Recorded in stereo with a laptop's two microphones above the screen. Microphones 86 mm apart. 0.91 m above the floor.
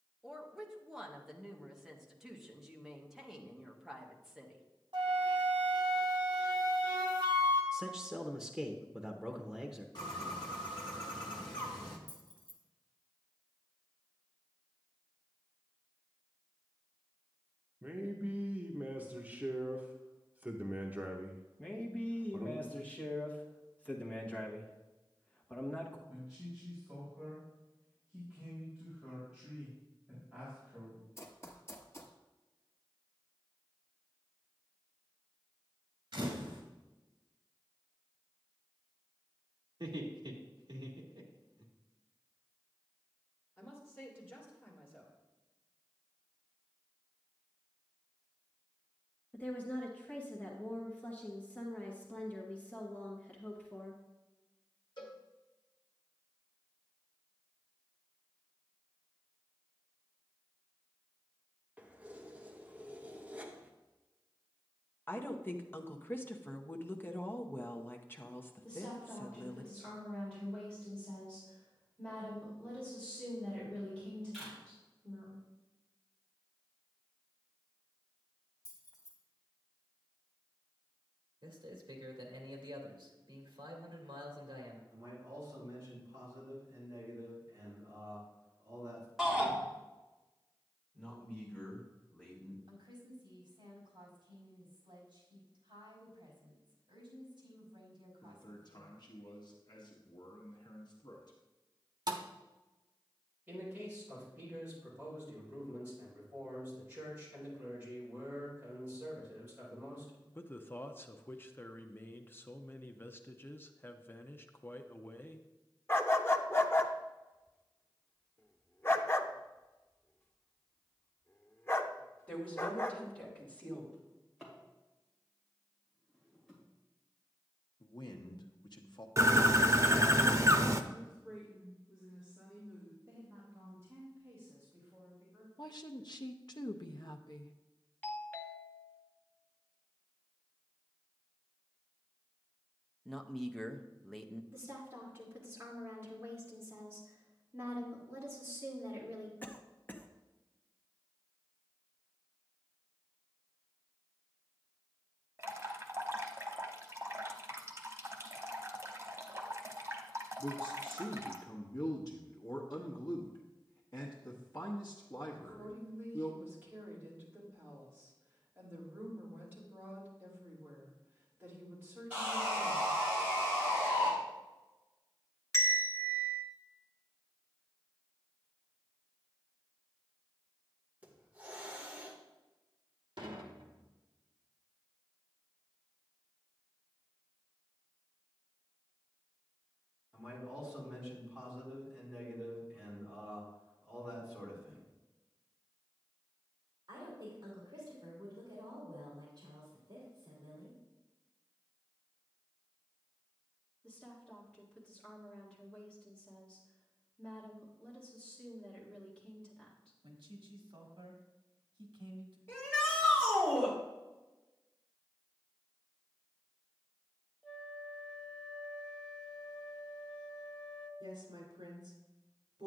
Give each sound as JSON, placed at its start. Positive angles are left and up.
{"t": 0.2, "sound": "a woman speaking", "side_deg": -5, "distance_m": 0.9}
{"t": 4.9, "sound": "a flute", "side_deg": -75, "distance_m": 1.3}
{"t": 7.7, "sound": "a man speaking", "side_deg": -5, "distance_m": 0.8}
{"t": 9.9, "sound": "a bird", "side_deg": 55, "distance_m": 1.3}
{"t": 12.1, "sound": "keys jangling", "side_deg": -75, "distance_m": 1.3}
{"t": 17.8, "sound": "a man speaking", "side_deg": -20, "distance_m": 0.8}
{"t": 21.6, "sound": "a man speaking", "side_deg": 15, "distance_m": 1.1}
{"t": 26.1, "sound": "a man speaking", "side_deg": -10, "distance_m": 3.5}
{"t": 31.2, "sound": "running footsteps", "side_deg": 35, "distance_m": 1.0}
{"t": 36.1, "sound": "a camera shutter", "side_deg": -70, "distance_m": 1.8}
{"t": 39.8, "sound": "laughter", "side_deg": -65, "distance_m": 1.6}
{"t": 43.6, "sound": "a man speaking", "side_deg": 25, "distance_m": 3.0}
{"t": 49.3, "sound": "a woman speaking", "side_deg": 15, "distance_m": 1.1}
{"t": 55.0, "sound": "a cowbell", "side_deg": 65, "distance_m": 1.4}
{"t": 61.8, "sound": "keys jangling", "side_deg": -20, "distance_m": 0.7}
{"t": 65.1, "sound": "a woman speaking", "side_deg": 25, "distance_m": 0.6}
{"t": 68.6, "sound": "a woman speaking", "side_deg": 10, "distance_m": 4.5}
{"t": 74.3, "sound": "a camera shutter", "side_deg": 0, "distance_m": 2.5}
{"t": 78.7, "sound": "keys jangling", "side_deg": 40, "distance_m": 2.0}
{"t": 81.4, "sound": "a man speaking", "side_deg": -70, "distance_m": 2.0}
{"t": 84.9, "sound": "a man speaking", "side_deg": -30, "distance_m": 4.0}
{"t": 89.2, "sound": "a shout", "side_deg": -5, "distance_m": 2.0}
{"t": 90.9, "sound": "a man speaking", "side_deg": 15, "distance_m": 4.5}
{"t": 92.7, "sound": "a woman speaking", "side_deg": -70, "distance_m": 4.5}
{"t": 98.2, "sound": "a man speaking", "side_deg": 55, "distance_m": 1.1}
{"t": 102.1, "sound": "a thud", "side_deg": -55, "distance_m": 0.8}
{"t": 103.5, "sound": "a man speaking", "side_deg": -20, "distance_m": 4.5}
{"t": 110.3, "sound": "a man speaking", "side_deg": 25, "distance_m": 0.6}
{"t": 115.9, "sound": "a dog barking", "side_deg": 30, "distance_m": 0.6}
{"t": 122.3, "sound": "a woman speaking", "side_deg": 15, "distance_m": 2.5}
{"t": 123.9, "sound": "a drawer", "side_deg": 0, "distance_m": 2.0}
{"t": 127.8, "sound": "a man speaking", "side_deg": 60, "distance_m": 0.9}
{"t": 129.2, "sound": "a bird", "side_deg": -35, "distance_m": 0.6}
{"t": 130.9, "sound": "a woman speaking", "side_deg": -15, "distance_m": 1.8}
{"t": 133.1, "sound": "a woman speaking", "side_deg": -35, "distance_m": 2.0}
{"t": 135.6, "sound": "a woman speaking", "side_deg": 55, "distance_m": 0.6}
{"t": 138.0, "sound": "a doorbell", "side_deg": 20, "distance_m": 0.6}
{"t": 143.1, "sound": "a man speaking", "side_deg": 0, "distance_m": 0.5}
{"t": 144.5, "sound": "a woman speaking", "side_deg": -30, "distance_m": 2.5}
{"t": 149.4, "sound": "a cough", "side_deg": 20, "distance_m": 0.6}
{"t": 155.4, "sound": "dripping", "side_deg": -35, "distance_m": 0.8}
{"t": 160.4, "sound": "a man speaking", "side_deg": 40, "distance_m": 1.1}
{"t": 165.3, "sound": "a woman speaking", "side_deg": -25, "distance_m": 2.5}
{"t": 172.1, "sound": "sawing", "side_deg": -20, "distance_m": 3.0}
{"t": 175.5, "sound": "a bell", "side_deg": 40, "distance_m": 1.2}
{"t": 181.0, "sound": "a hiss", "side_deg": -15, "distance_m": 1.0}
{"t": 183.2, "sound": "dishes clattering", "side_deg": -65, "distance_m": 1.0}
{"t": 190.1, "sound": "a man speaking", "side_deg": -10, "distance_m": 2.5}
{"t": 196.9, "sound": "a woman speaking", "side_deg": -60, "distance_m": 3.0}
{"t": 203.8, "sound": "a woman speaking", "side_deg": 10, "distance_m": 2.0}
{"t": 210.0, "sound": "a man speaking", "side_deg": -80, "distance_m": 1.8}
{"t": 212.5, "sound": "a shout", "side_deg": 25, "distance_m": 3.5}
{"t": 217.4, "sound": "a flute", "side_deg": 10, "distance_m": 0.9}
{"t": 221.0, "sound": "a woman speaking", "side_deg": -75, "distance_m": 3.0}